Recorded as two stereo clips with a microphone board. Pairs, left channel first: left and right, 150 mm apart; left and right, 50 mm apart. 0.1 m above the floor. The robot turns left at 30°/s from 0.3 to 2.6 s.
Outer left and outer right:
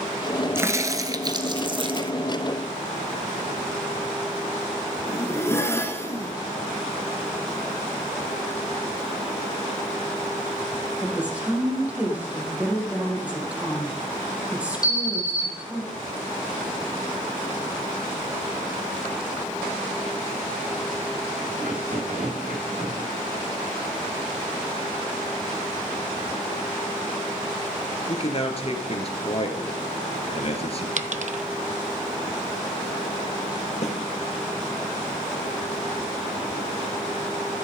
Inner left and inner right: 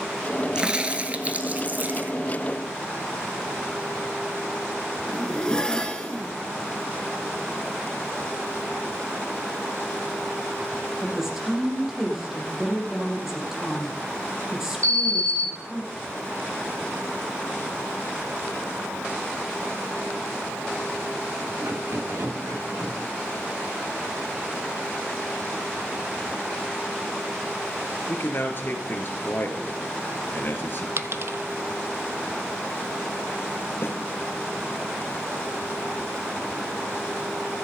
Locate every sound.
0.6 s a crack: 25° right, 1.0 m; by 2.1 s 75° right, 1.0 m
5.1 s a zipper: 20° left (ahead or behind), 1.3 m
11.0 s a woman speaking: 10° right (ahead or behind), 3.5 m
14.8 s an alarm: 25° left (ahead or behind), 4.5 m
21.6 s a rattle: 75° right (ahead or behind), 7.5 m
28.1 s a man speaking: 45° left (ahead or behind), 1.9 m
31.0 s a dropped coin: 60° right (ahead or behind), 0.6 m
33.8 s a snare drum: 50° left (ahead or behind), 2.5 m